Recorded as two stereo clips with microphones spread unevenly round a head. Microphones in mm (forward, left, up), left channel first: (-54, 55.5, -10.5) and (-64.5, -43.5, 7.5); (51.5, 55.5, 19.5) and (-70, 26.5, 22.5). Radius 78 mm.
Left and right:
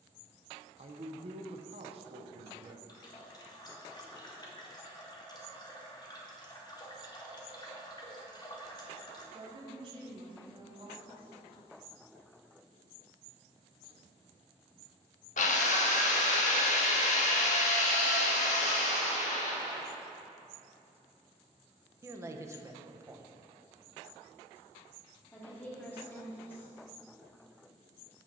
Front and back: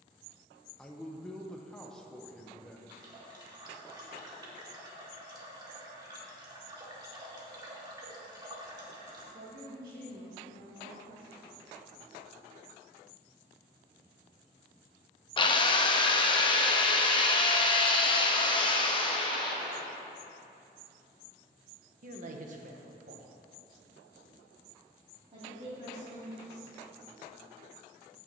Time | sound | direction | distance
0.8 | a man speaking | 70° right | 0.7 m
2.9 | a running tap | 135° left | 1.8 m
9.3 | a woman speaking | 135° right | 2 m
15.4 | a drill | 65° left | 0.9 m
22.0 | a man speaking | 160° right | 0.9 m
25.3 | a woman speaking | 155° left | 2.5 m